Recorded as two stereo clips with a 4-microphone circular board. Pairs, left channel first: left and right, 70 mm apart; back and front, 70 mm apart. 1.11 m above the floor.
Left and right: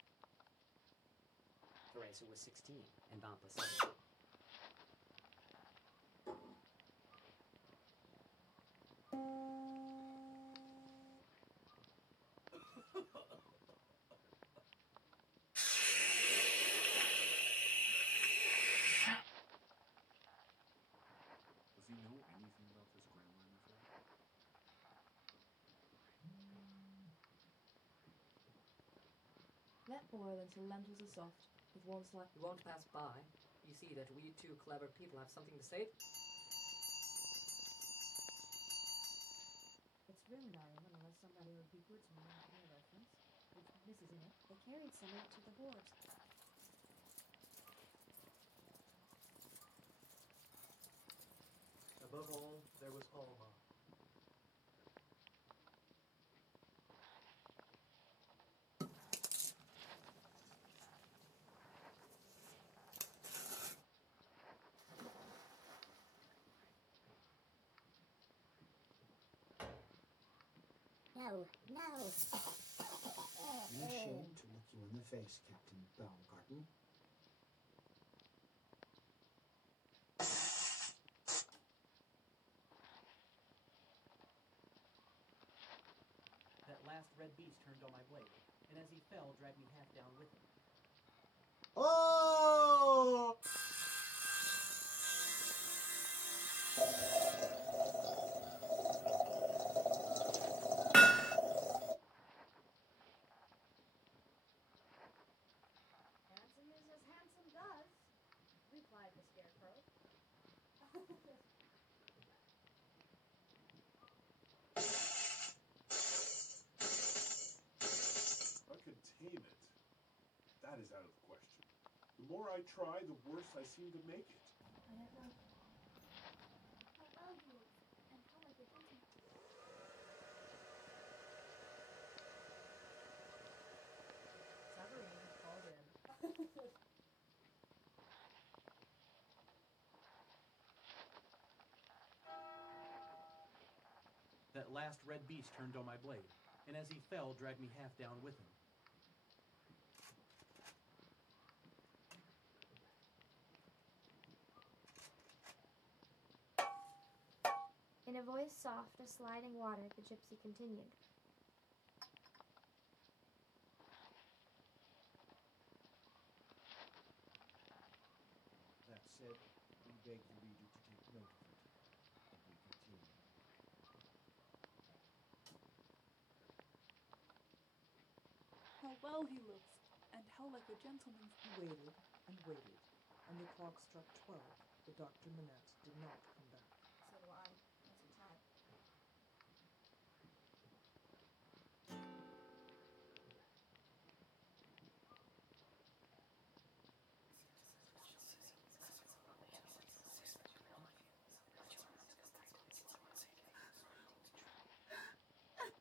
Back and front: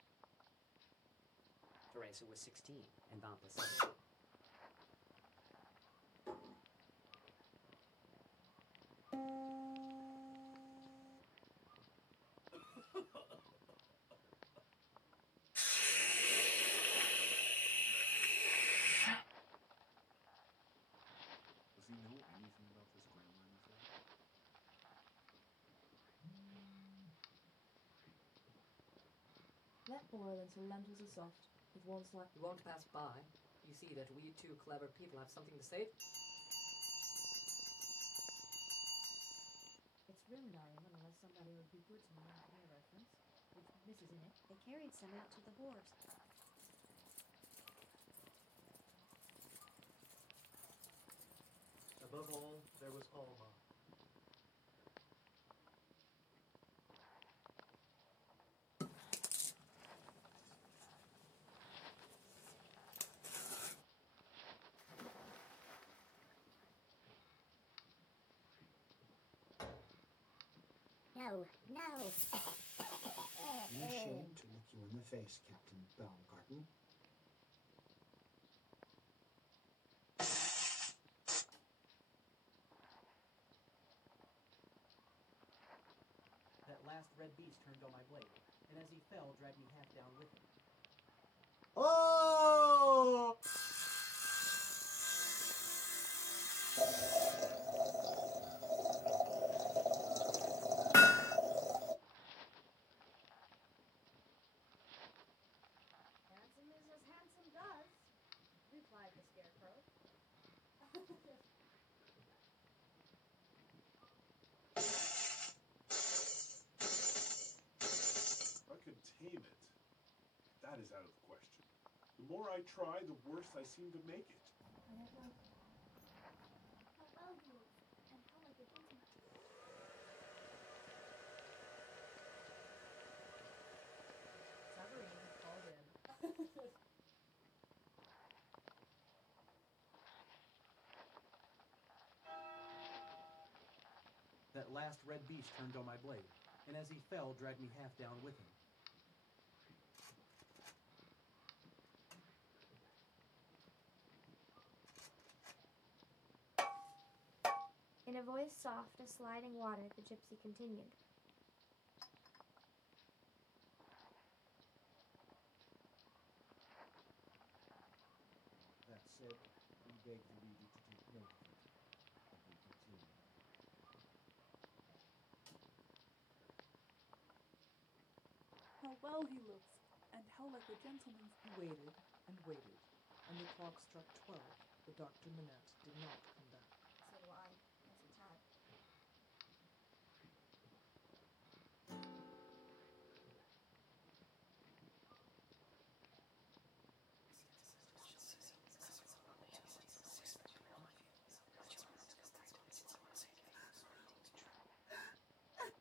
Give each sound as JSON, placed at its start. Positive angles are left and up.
{"t": 1.9, "sound": "a man speaking", "azimuth_deg": -95, "distance_m": 1.1}
{"t": 3.6, "sound": "a drill", "azimuth_deg": -170, "distance_m": 0.7}
{"t": 6.3, "sound": "dishes clattering", "azimuth_deg": 110, "distance_m": 1.5}
{"t": 9.1, "sound": "a piano", "azimuth_deg": 85, "distance_m": 1.6}
{"t": 12.5, "sound": "a cough", "azimuth_deg": -120, "distance_m": 1.3}
{"t": 15.6, "sound": "a hiss", "azimuth_deg": 140, "distance_m": 0.6}
{"t": 21.8, "sound": "a man speaking", "azimuth_deg": -145, "distance_m": 0.8}
{"t": 26.2, "sound": "a phone buzzing", "azimuth_deg": 170, "distance_m": 0.8}
{"t": 29.9, "sound": "a woman speaking", "azimuth_deg": -170, "distance_m": 0.7}
{"t": 32.4, "sound": "a man speaking", "azimuth_deg": 140, "distance_m": 1.1}
{"t": 36.0, "sound": "a bell", "azimuth_deg": 125, "distance_m": 1.7}
{"t": 40.1, "sound": "a woman speaking", "azimuth_deg": -125, "distance_m": 0.7}
{"t": 44.5, "sound": "a woman speaking", "azimuth_deg": -100, "distance_m": 0.9}
{"t": 46.0, "sound": "keys jangling", "azimuth_deg": 120, "distance_m": 1.1}
{"t": 52.0, "sound": "a man speaking", "azimuth_deg": 125, "distance_m": 1.7}
{"t": 58.8, "sound": "chewing", "azimuth_deg": -125, "distance_m": 0.6}
{"t": 64.8, "sound": "a splash", "azimuth_deg": -105, "distance_m": 0.7}
{"t": 69.6, "sound": "a door slam", "azimuth_deg": -155, "distance_m": 1.0}
{"t": 71.2, "sound": "a cough", "azimuth_deg": -105, "distance_m": 0.5}
{"t": 73.7, "sound": "a man speaking", "azimuth_deg": 115, "distance_m": 1.6}
{"t": 80.2, "sound": "breaking glass", "azimuth_deg": 105, "distance_m": 1.5}
{"t": 81.5, "sound": "a snare drum", "azimuth_deg": 140, "distance_m": 1.5}
{"t": 86.7, "sound": "a man speaking", "azimuth_deg": -145, "distance_m": 1.5}
{"t": 91.8, "sound": "a shout", "azimuth_deg": 130, "distance_m": 0.6}
{"t": 93.4, "sound": "sawing", "azimuth_deg": -150, "distance_m": 0.6}
{"t": 96.8, "sound": "boiling", "azimuth_deg": 30, "distance_m": 0.7}
{"t": 100.9, "sound": "hammering", "azimuth_deg": 170, "distance_m": 0.5}
{"t": 106.3, "sound": "a woman speaking", "azimuth_deg": 50, "distance_m": 0.8}
{"t": 110.8, "sound": "laughter", "azimuth_deg": -120, "distance_m": 1.0}
{"t": 114.8, "sound": "breaking glass", "azimuth_deg": 130, "distance_m": 1.0}
{"t": 118.7, "sound": "a man speaking", "azimuth_deg": 110, "distance_m": 1.3}
{"t": 124.6, "sound": "a child speaking", "azimuth_deg": -25, "distance_m": 0.7}
{"t": 127.0, "sound": "a woman speaking", "azimuth_deg": -120, "distance_m": 1.2}
{"t": 129.1, "sound": "a hair dryer", "azimuth_deg": -125, "distance_m": 1.2}
{"t": 134.7, "sound": "a woman speaking", "azimuth_deg": -45, "distance_m": 0.9}
{"t": 136.1, "sound": "laughter", "azimuth_deg": 80, "distance_m": 1.6}
{"t": 142.2, "sound": "a bell", "azimuth_deg": 75, "distance_m": 1.6}
{"t": 144.5, "sound": "a man speaking", "azimuth_deg": 170, "distance_m": 0.9}
{"t": 149.9, "sound": "a rattle", "azimuth_deg": -135, "distance_m": 1.5}
{"t": 156.6, "sound": "tapping", "azimuth_deg": 55, "distance_m": 0.7}
{"t": 158.1, "sound": "a woman speaking", "azimuth_deg": -50, "distance_m": 0.8}
{"t": 162.0, "sound": "a clink", "azimuth_deg": -145, "distance_m": 0.6}
{"t": 168.8, "sound": "a man speaking", "azimuth_deg": -175, "distance_m": 0.8}
{"t": 175.5, "sound": "a snare drum", "azimuth_deg": -115, "distance_m": 1.3}
{"t": 178.8, "sound": "a woman speaking", "azimuth_deg": 0, "distance_m": 0.6}
{"t": 181.4, "sound": "a woman speaking", "azimuth_deg": -75, "distance_m": 0.7}
{"t": 187.0, "sound": "a woman speaking", "azimuth_deg": 130, "distance_m": 1.9}
{"t": 191.9, "sound": "a guitar", "azimuth_deg": 175, "distance_m": 1.0}
{"t": 197.3, "sound": "whispering", "azimuth_deg": -65, "distance_m": 0.6}
{"t": 203.5, "sound": "crying", "azimuth_deg": 160, "distance_m": 1.0}